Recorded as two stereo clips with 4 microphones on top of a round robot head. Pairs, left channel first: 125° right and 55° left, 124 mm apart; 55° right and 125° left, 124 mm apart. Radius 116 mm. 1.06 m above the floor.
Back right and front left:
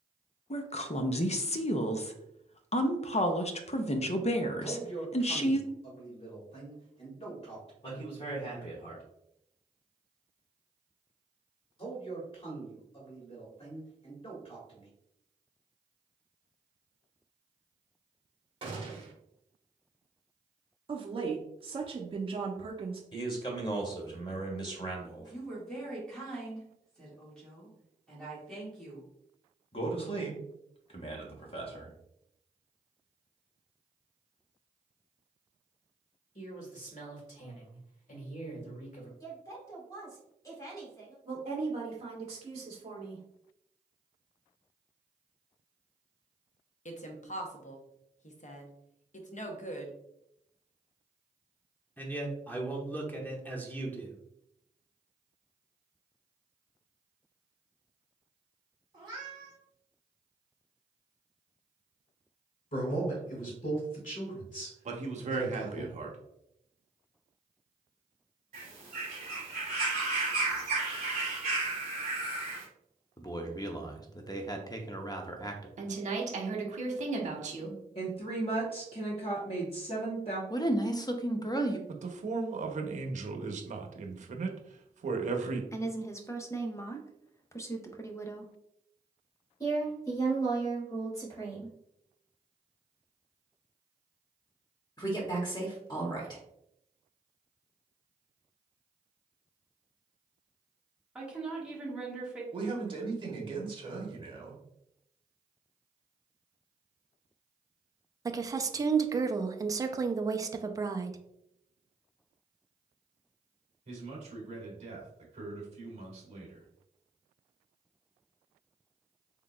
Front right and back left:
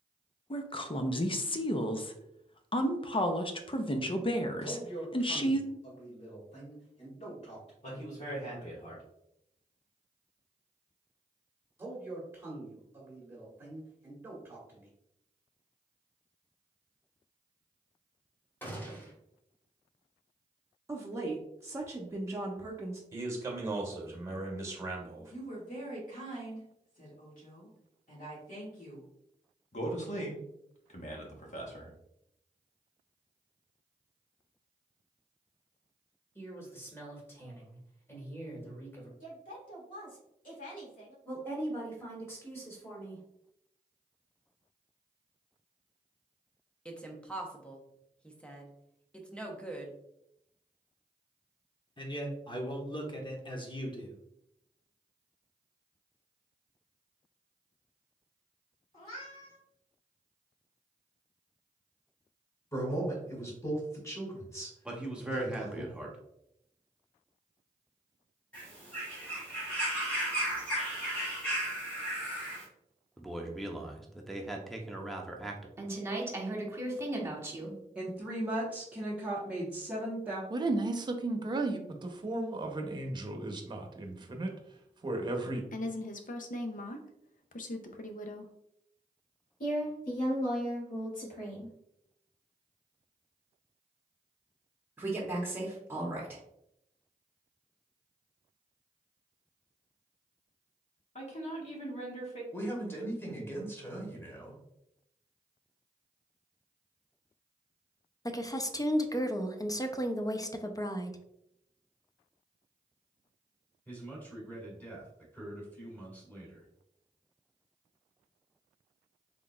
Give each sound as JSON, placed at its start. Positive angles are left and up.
{"t": 0.5, "sound": "a woman speaking", "azimuth_deg": -100, "distance_m": 0.5}
{"t": 4.6, "sound": "a man speaking", "azimuth_deg": -90, "distance_m": 1.9}
{"t": 7.8, "sound": "a man speaking", "azimuth_deg": -85, "distance_m": 1.6}
{"t": 11.8, "sound": "a man speaking", "azimuth_deg": -165, "distance_m": 1.4}
{"t": 18.6, "sound": "a gunshot", "azimuth_deg": 20, "distance_m": 1.4}
{"t": 20.9, "sound": "a woman speaking", "azimuth_deg": 65, "distance_m": 0.7}
{"t": 23.1, "sound": "a man speaking", "azimuth_deg": -170, "distance_m": 1.5}
{"t": 25.3, "sound": "a woman speaking", "azimuth_deg": -40, "distance_m": 1.9}
{"t": 29.7, "sound": "a man speaking", "azimuth_deg": -80, "distance_m": 1.0}
{"t": 36.4, "sound": "a man speaking", "azimuth_deg": -125, "distance_m": 1.7}
{"t": 39.2, "sound": "a woman speaking", "azimuth_deg": -60, "distance_m": 1.9}
{"t": 41.2, "sound": "a woman speaking", "azimuth_deg": 15, "distance_m": 1.7}
{"t": 46.9, "sound": "a woman speaking", "azimuth_deg": -135, "distance_m": 0.8}
{"t": 52.0, "sound": "a man speaking", "azimuth_deg": -55, "distance_m": 0.8}
{"t": 58.9, "sound": "a cat meowing", "azimuth_deg": 0, "distance_m": 1.8}
{"t": 62.7, "sound": "a man speaking", "azimuth_deg": -120, "distance_m": 2.0}
{"t": 64.8, "sound": "a man speaking", "azimuth_deg": 45, "distance_m": 0.9}
{"t": 68.5, "sound": "a bird", "azimuth_deg": 25, "distance_m": 1.3}
{"t": 73.2, "sound": "a man speaking", "azimuth_deg": -145, "distance_m": 0.7}
{"t": 75.8, "sound": "a woman speaking", "azimuth_deg": 55, "distance_m": 1.2}
{"t": 78.0, "sound": "a woman speaking", "azimuth_deg": -160, "distance_m": 0.9}
{"t": 80.5, "sound": "a woman speaking", "azimuth_deg": 180, "distance_m": 0.6}
{"t": 81.9, "sound": "a man speaking", "azimuth_deg": 70, "distance_m": 0.7}
{"t": 85.7, "sound": "a woman speaking", "azimuth_deg": -55, "distance_m": 0.6}
{"t": 89.6, "sound": "a woman speaking", "azimuth_deg": -60, "distance_m": 1.8}
{"t": 95.0, "sound": "a woman speaking", "azimuth_deg": -170, "distance_m": 1.0}
{"t": 101.2, "sound": "a woman speaking", "azimuth_deg": -25, "distance_m": 1.2}
{"t": 102.5, "sound": "a man speaking", "azimuth_deg": 15, "distance_m": 1.4}
{"t": 108.2, "sound": "a woman speaking", "azimuth_deg": 0, "distance_m": 0.5}
{"t": 113.8, "sound": "a man speaking", "azimuth_deg": 20, "distance_m": 1.8}